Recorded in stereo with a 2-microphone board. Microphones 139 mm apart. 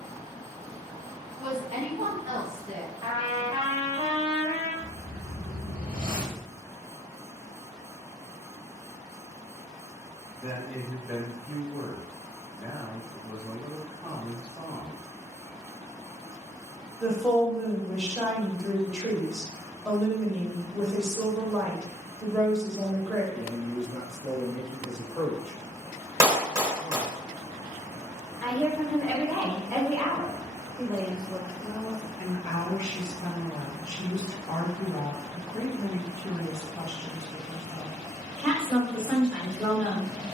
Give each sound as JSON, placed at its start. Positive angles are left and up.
{"t": 1.4, "sound": "a woman speaking", "side_deg": -50, "distance_m": 1.5}
{"t": 3.0, "sound": "a trumpet", "side_deg": -35, "distance_m": 1.7}
{"t": 4.8, "sound": "a whoosh", "side_deg": 70, "distance_m": 0.7}
{"t": 10.3, "sound": "a man speaking", "side_deg": -10, "distance_m": 1.0}
{"t": 17.0, "sound": "a woman speaking", "side_deg": 0, "distance_m": 0.9}
{"t": 23.4, "sound": "a man speaking", "side_deg": 0, "distance_m": 0.9}
{"t": 26.2, "sound": "a clap", "side_deg": -20, "distance_m": 0.8}
{"t": 28.4, "sound": "a woman speaking", "side_deg": -10, "distance_m": 1.4}
{"t": 30.8, "sound": "a woman speaking", "side_deg": -20, "distance_m": 0.8}
{"t": 32.2, "sound": "a woman speaking", "side_deg": 30, "distance_m": 1.4}
{"t": 38.4, "sound": "a woman speaking", "side_deg": 5, "distance_m": 0.8}